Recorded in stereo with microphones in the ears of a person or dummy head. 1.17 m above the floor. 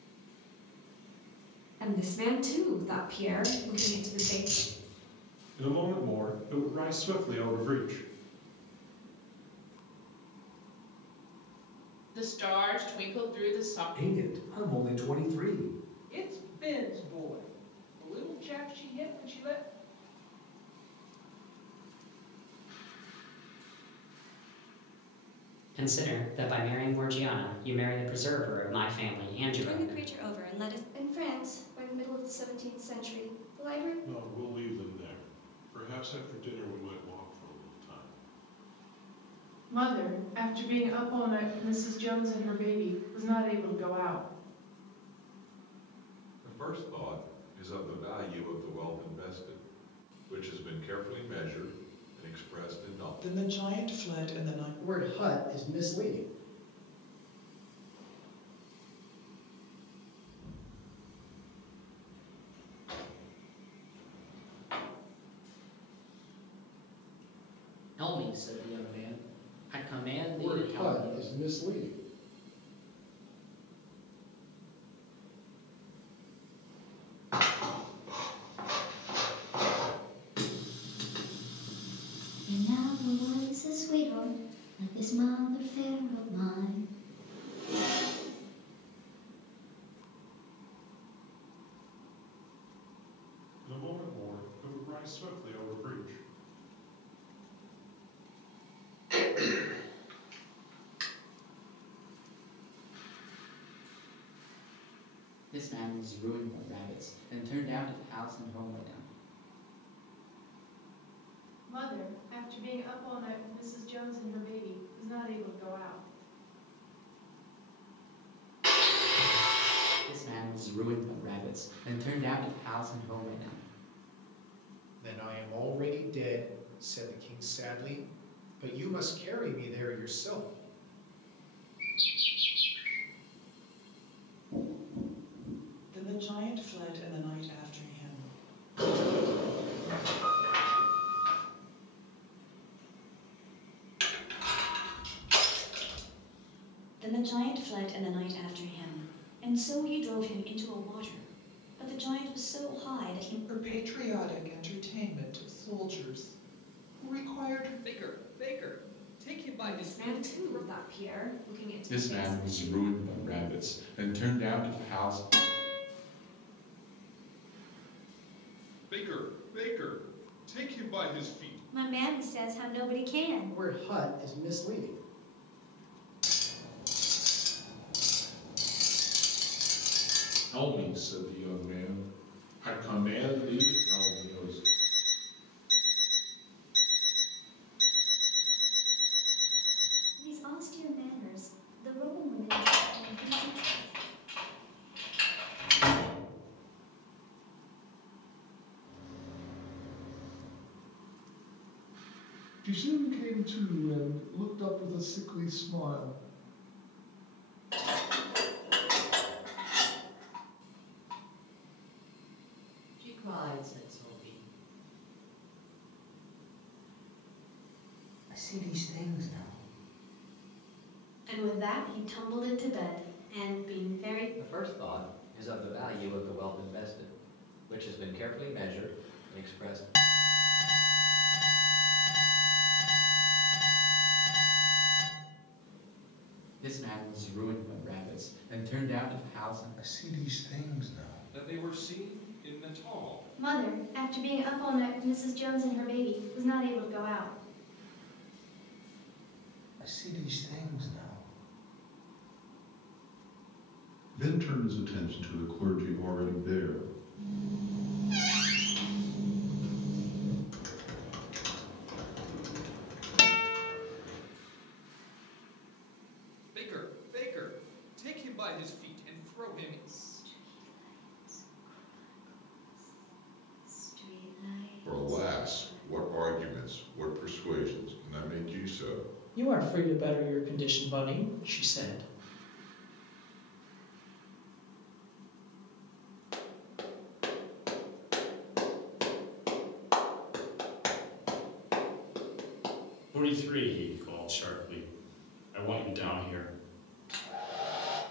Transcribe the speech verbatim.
And this man too, thought Pierre, looking into the face. In a moment more, it would rise swiftly out of reach. The stars twinkled through the sun. Ain't it? I'm only twenty-three. It's Ben's boy. The little chap she hit when she let... Consider that by marrying Morgiana, you marry the preserver of my family, Angelo. Bring the creature over and let us... In France, by the middle of the seventeenth century, the library... No, we'll leave them there. Perhaps after dinner we might walk for a little time. Mother, after being up all night for Missus Jones and her baby, was not able to go out. The first thought is of the value of the wealth invested, which has been carefully measured and expressed in dollars. Then the giant fled and the night... The word hut is misleading. Tell me, said the young man. I command thee to tell me. The word hut is misleading. And now there was a sweetheart of this mother fair of mine. In a moment more, it would rise swiftly out of reach. This man was ruined by rabbits, and turned out of house and home by them. Mother, after being up all night with Missus Jones and her baby, was not able to go out. This man was ruined by rabbits, and turned out of house and home by them. Then I am already dead, said the king sadly, but you must carry me there yourself. Then the giant fled and the night after him. Then the giant fled and the night after him, and so he drove him into a water. But the giant was so high that he... For patriotic entertainment of soldiers, who required... Baker, Baker, take him by and his this man too, thought Pierre, looking into this the face. This man was ruined by rabbits, and turned out of house... Baker, Baker, take him by his feet. My mammy says how nobody can. The word hut is misleading. Tell me, said the young man. I command thee to tell me of... These austere manners, the Roman women dressed in crimson... She soon came to and looked up with a sickly smile. She cried, said Sophie. I see these things now. And with that he tumbled into bed, and being very... The first thought is of the value of the wealth invested, which has been carefully measured and expressed... This man was ruined by rabbits, and turned out of house and... I see these things now. That they were seen in Natal. Mother, after being up all night with Missus Jones and her baby, was not able to go out. I see these things now. Ben turned his attention to the clergy already there. Baker, Baker, take him by his feet and throw him... Streetlights, streetlights. For alas, what arguments, what persuasions can I make use of? You are free to better your condition, Bunny, she said. forty-three, he called sharply. I want you down here.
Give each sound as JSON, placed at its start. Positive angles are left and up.
{"t": 1.8, "sound": "a woman speaking", "side_deg": -45, "distance_m": 1.3}
{"t": 3.4, "sound": "cutlery clinking", "side_deg": -60, "distance_m": 1.5}
{"t": 5.6, "sound": "a man speaking", "side_deg": -60, "distance_m": 0.9}
{"t": 12.2, "sound": "a woman speaking", "side_deg": 60, "distance_m": 0.9}
{"t": 13.9, "sound": "a man speaking", "side_deg": 10, "distance_m": 1.5}
{"t": 16.1, "sound": "a woman speaking", "side_deg": -5, "distance_m": 1.1}
{"t": 25.8, "sound": "a man speaking", "side_deg": 30, "distance_m": 0.7}
{"t": 29.6, "sound": "a woman speaking", "side_deg": 70, "distance_m": 0.5}
{"t": 30.9, "sound": "a woman speaking", "side_deg": -15, "distance_m": 1.0}
{"t": 34.0, "sound": "a man speaking", "side_deg": 15, "distance_m": 1.4}
{"t": 39.7, "sound": "a woman speaking", "side_deg": -55, "distance_m": 1.1}
{"t": 46.4, "sound": "a man speaking", "side_deg": -5, "distance_m": 1.2}
{"t": 53.2, "sound": "a woman speaking", "side_deg": 25, "distance_m": 0.7}
{"t": 54.8, "sound": "a man speaking", "side_deg": 55, "distance_m": 1.1}
{"t": 60.2, "sound": "an explosion", "side_deg": 5, "distance_m": 1.5}
{"t": 62.9, "sound": "a drawer", "side_deg": 15, "distance_m": 0.6}
{"t": 68.0, "sound": "a man speaking", "side_deg": -5, "distance_m": 0.6}
{"t": 70.4, "sound": "a man speaking", "side_deg": 25, "distance_m": 1.0}
{"t": 77.3, "sound": "scissors", "side_deg": -10, "distance_m": 0.7}
{"t": 80.4, "sound": "a running tap", "side_deg": 20, "distance_m": 0.7}
{"t": 82.5, "sound": "a woman speaking", "side_deg": 0, "distance_m": 1.5}
{"t": 87.1, "sound": "a zipper", "side_deg": -25, "distance_m": 0.5}
{"t": 93.6, "sound": "a man speaking", "side_deg": -15, "distance_m": 1.3}
{"t": 99.1, "sound": "throat clearing", "side_deg": -50, "distance_m": 0.8}
{"t": 105.5, "sound": "a man speaking", "side_deg": 20, "distance_m": 0.8}
{"t": 111.7, "sound": "a woman speaking", "side_deg": -10, "distance_m": 1.2}
{"t": 118.6, "sound": "a blender", "side_deg": -45, "distance_m": 1.6}
{"t": 120.1, "sound": "a man speaking", "side_deg": -65, "distance_m": 0.7}
{"t": 125.0, "sound": "a man speaking", "side_deg": -50, "distance_m": 0.6}
{"t": 131.8, "sound": "a bird", "side_deg": 20, "distance_m": 1.2}
{"t": 134.5, "sound": "tapping", "side_deg": -70, "distance_m": 0.8}
{"t": 135.9, "sound": "a woman speaking", "side_deg": -5, "distance_m": 1.4}
{"t": 138.8, "sound": "a sliding door", "side_deg": -50, "distance_m": 1.4}
{"t": 144.0, "sound": "crushing", "side_deg": -30, "distance_m": 0.9}
{"t": 147.0, "sound": "a woman speaking", "side_deg": 0, "distance_m": 0.9}
{"t": 153.5, "sound": "a woman speaking", "side_deg": 65, "distance_m": 1.1}
{"t": 157.8, "sound": "a man speaking", "side_deg": 45, "distance_m": 0.5}
{"t": 159.6, "sound": "a woman speaking", "side_deg": -5, "distance_m": 1.4}
{"t": 161.9, "sound": "a man speaking", "side_deg": 40, "distance_m": 0.7}
{"t": 165.3, "sound": "a guitar", "side_deg": -40, "distance_m": 1.4}
{"t": 168.9, "sound": "a man speaking", "side_deg": 55, "distance_m": 0.7}
{"t": 171.7, "sound": "a woman speaking", "side_deg": -70, "distance_m": 0.5}
{"t": 173.5, "sound": "a man speaking", "side_deg": -70, "distance_m": 0.7}
{"t": 176.2, "sound": "a clink", "side_deg": 80, "distance_m": 0.6}
{"t": 180.5, "sound": "a man speaking", "side_deg": -55, "distance_m": 1.6}
{"t": 183.6, "sound": "an alarm clock", "side_deg": -45, "distance_m": 1.4}
{"t": 190.2, "sound": "a woman speaking", "side_deg": -55, "distance_m": 0.6}
{"t": 192.5, "sound": "a door slam", "side_deg": 0, "distance_m": 1.4}
{"t": 198.8, "sound": "a microwave", "side_deg": 35, "distance_m": 0.7}
{"t": 202.6, "sound": "a man speaking", "side_deg": -60, "distance_m": 1.5}
{"t": 207.7, "sound": "dishes clattering", "side_deg": -15, "distance_m": 0.9}
{"t": 213.0, "sound": "a man speaking", "side_deg": -50, "distance_m": 0.7}
{"t": 218.3, "sound": "a man speaking", "side_deg": -55, "distance_m": 1.3}
{"t": 221.3, "sound": "a woman speaking", "side_deg": 5, "distance_m": 1.2}
{"t": 224.4, "sound": "a man speaking", "side_deg": 20, "distance_m": 0.9}
{"t": 229.9, "sound": "an alarm", "side_deg": 15, "distance_m": 0.6}
{"t": 236.6, "sound": "a man speaking", "side_deg": -65, "distance_m": 1.0}
{"t": 239.8, "sound": "a man speaking", "side_deg": 60, "distance_m": 0.7}
{"t": 241.3, "sound": "a man speaking", "side_deg": 5, "distance_m": 0.8}
{"t": 243.4, "sound": "a woman speaking", "side_deg": -30, "distance_m": 1.1}
{"t": 249.8, "sound": "a man speaking", "side_deg": -25, "distance_m": 0.6}
{"t": 254.1, "sound": "a man speaking", "side_deg": 5, "distance_m": 1.6}
{"t": 257.2, "sound": "a squeak", "side_deg": -70, "distance_m": 0.8}
{"t": 260.5, "sound": "typing on a keyboard", "side_deg": 55, "distance_m": 0.6}
{"t": 263.2, "sound": "a guitar", "side_deg": 75, "distance_m": 0.7}
{"t": 266.6, "sound": "a man speaking", "side_deg": -65, "distance_m": 0.5}
{"t": 269.9, "sound": "whispering", "side_deg": 15, "distance_m": 1.2}
{"t": 274.9, "sound": "a man speaking", "side_deg": -45, "distance_m": 0.6}
{"t": 279.4, "sound": "a woman speaking", "side_deg": 20, "distance_m": 0.7}
{"t": 286.3, "sound": "a clap", "side_deg": 20, "distance_m": 0.5}
{"t": 293.1, "sound": "a man speaking", "side_deg": 75, "distance_m": 0.8}
{"t": 297.1, "sound": "a hair dryer", "side_deg": -5, "distance_m": 0.5}